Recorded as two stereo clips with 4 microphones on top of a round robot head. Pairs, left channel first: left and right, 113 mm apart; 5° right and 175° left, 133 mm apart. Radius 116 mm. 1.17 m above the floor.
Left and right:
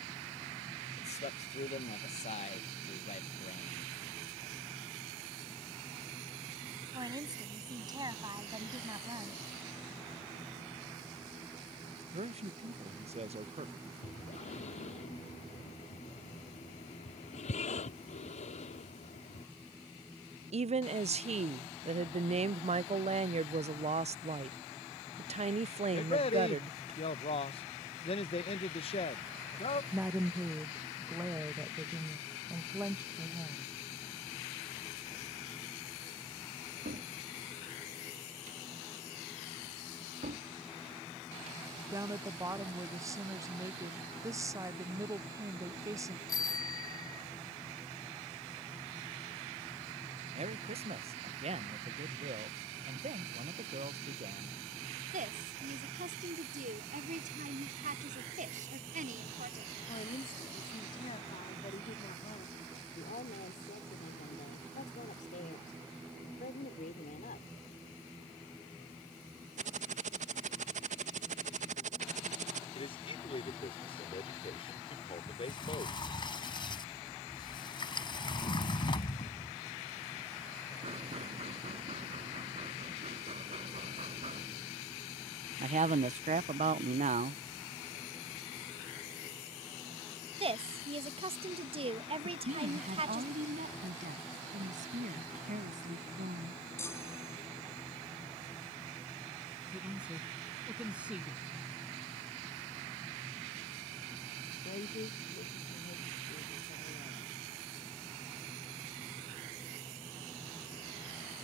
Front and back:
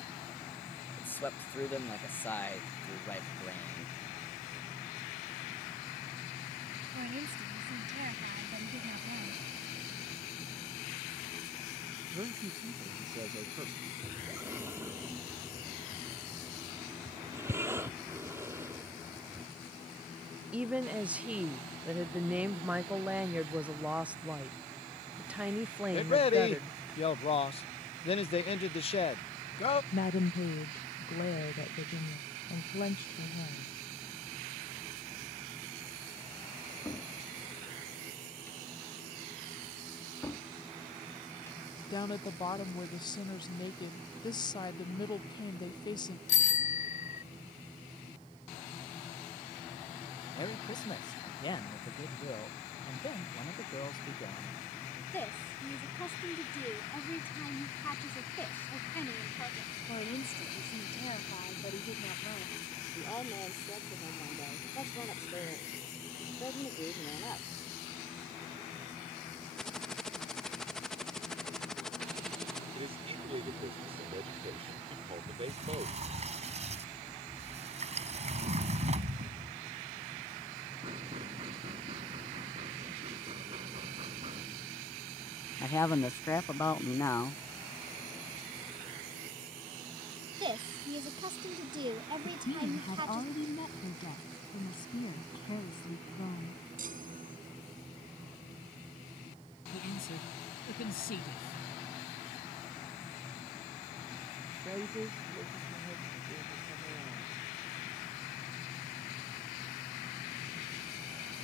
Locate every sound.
1.0 s a man speaking: 70° left
6.9 s a woman speaking: 145° right
12.1 s a man speaking: 120° right
14.0 s breathing: 105° left
20.5 s a woman speaking: 105° right
25.9 s a man speaking: 45° left
29.9 s a woman speaking: 15° right
36.9 s a cupboard door: 80° right
41.9 s a woman speaking: 45° right
46.3 s a bicycle bell: 25° left
50.3 s a man speaking: 60° right
55.1 s a woman speaking: 85° right
59.9 s a woman speaking: 40° left
63.0 s a woman speaking: 65° left
69.6 s typing on a keyboard: 90° right
72.8 s a man speaking: 130° left
75.3 s a sliding door: 140° left
80.8 s knocking: 125° right
85.6 s a man speaking: 75° right
90.4 s a woman speaking: 125° right
92.2 s a woman speaking: 65° right
96.8 s a chime: 160° left
99.7 s a man speaking: 5° right
104.7 s a woman speaking: 95° left